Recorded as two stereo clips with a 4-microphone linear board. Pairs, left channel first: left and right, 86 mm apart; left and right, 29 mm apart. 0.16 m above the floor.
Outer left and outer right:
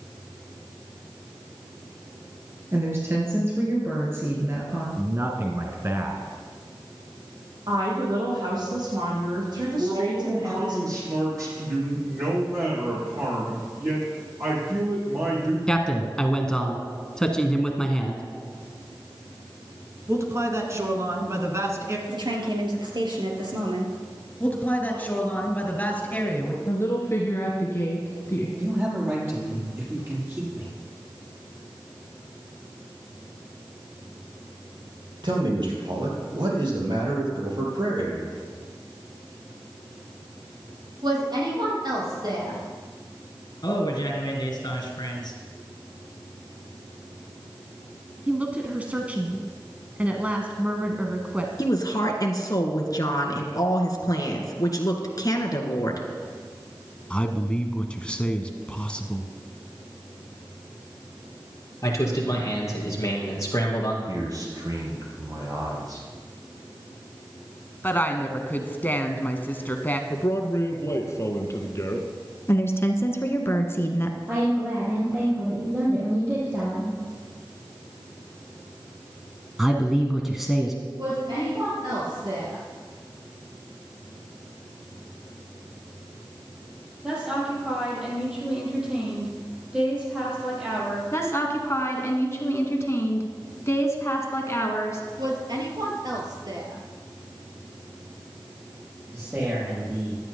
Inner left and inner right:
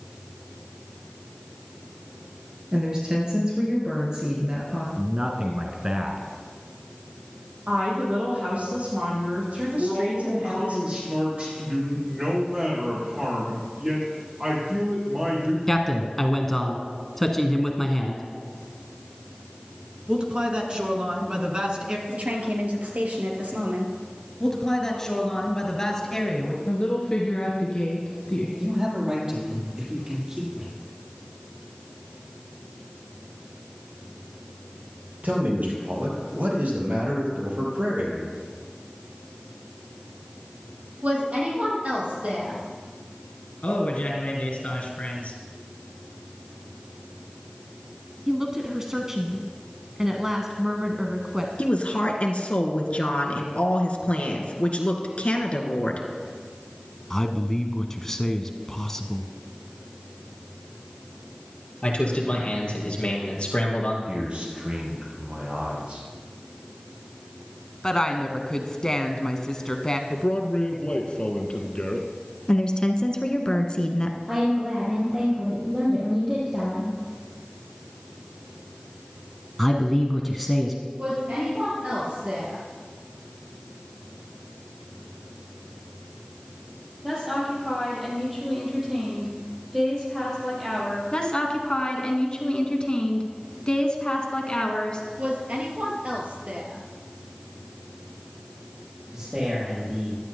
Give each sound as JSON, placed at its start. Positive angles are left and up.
{"t": 2.7, "sound": "a woman speaking", "side_deg": -30, "distance_m": 3.5}
{"t": 5.0, "sound": "a man speaking", "side_deg": -35, "distance_m": 1.5}
{"t": 7.7, "sound": "a woman speaking", "side_deg": -60, "distance_m": 6.5}
{"t": 9.8, "sound": "a man speaking", "side_deg": -45, "distance_m": 6.0}
{"t": 15.7, "sound": "a man speaking", "side_deg": 10, "distance_m": 1.3}
{"t": 20.1, "sound": "a man speaking", "side_deg": -35, "distance_m": 2.0}
{"t": 22.1, "sound": "a woman speaking", "side_deg": -65, "distance_m": 3.0}
{"t": 24.4, "sound": "a man speaking", "side_deg": 20, "distance_m": 2.5}
{"t": 26.7, "sound": "a woman speaking", "side_deg": 30, "distance_m": 3.0}
{"t": 28.6, "sound": "a man speaking", "side_deg": -30, "distance_m": 6.0}
{"t": 35.2, "sound": "a man speaking", "side_deg": -70, "distance_m": 4.5}
{"t": 41.0, "sound": "a woman speaking", "side_deg": -60, "distance_m": 5.5}
{"t": 43.6, "sound": "a man speaking", "side_deg": 55, "distance_m": 2.5}
{"t": 48.3, "sound": "a woman speaking", "side_deg": -20, "distance_m": 1.1}
{"t": 51.6, "sound": "a woman speaking", "side_deg": 45, "distance_m": 1.9}
{"t": 57.1, "sound": "a man speaking", "side_deg": 15, "distance_m": 1.0}
{"t": 61.8, "sound": "a man speaking", "side_deg": 40, "distance_m": 3.5}
{"t": 64.1, "sound": "a man speaking", "side_deg": -45, "distance_m": 3.5}
{"t": 67.8, "sound": "a woman speaking", "side_deg": 25, "distance_m": 1.1}
{"t": 70.1, "sound": "a man speaking", "side_deg": 35, "distance_m": 1.4}
{"t": 72.5, "sound": "a woman speaking", "side_deg": 30, "distance_m": 1.4}
{"t": 74.3, "sound": "a woman speaking", "side_deg": -30, "distance_m": 3.5}
{"t": 79.6, "sound": "a man speaking", "side_deg": -5, "distance_m": 1.2}
{"t": 81.0, "sound": "a woman speaking", "side_deg": -65, "distance_m": 4.0}
{"t": 87.0, "sound": "a woman speaking", "side_deg": -10, "distance_m": 6.0}
{"t": 91.1, "sound": "a woman speaking", "side_deg": 35, "distance_m": 1.9}
{"t": 95.2, "sound": "a woman speaking", "side_deg": -55, "distance_m": 3.0}
{"t": 99.1, "sound": "a man speaking", "side_deg": -30, "distance_m": 6.0}